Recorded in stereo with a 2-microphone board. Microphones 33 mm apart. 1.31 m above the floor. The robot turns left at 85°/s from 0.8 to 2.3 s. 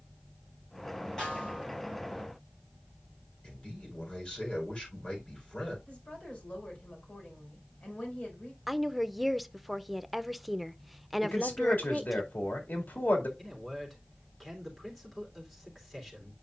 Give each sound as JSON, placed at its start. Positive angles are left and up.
{"t": 1.2, "sound": "a snare drum", "azimuth_deg": 165, "distance_m": 6.0}
{"t": 3.4, "sound": "a man speaking", "side_deg": 35, "distance_m": 4.5}
{"t": 5.9, "sound": "a woman speaking", "side_deg": 50, "distance_m": 4.5}
{"t": 8.7, "sound": "a woman speaking", "side_deg": 0, "distance_m": 0.5}
{"t": 11.2, "sound": "a man speaking", "side_deg": 80, "distance_m": 2.0}
{"t": 13.4, "sound": "a man speaking", "side_deg": 10, "distance_m": 3.0}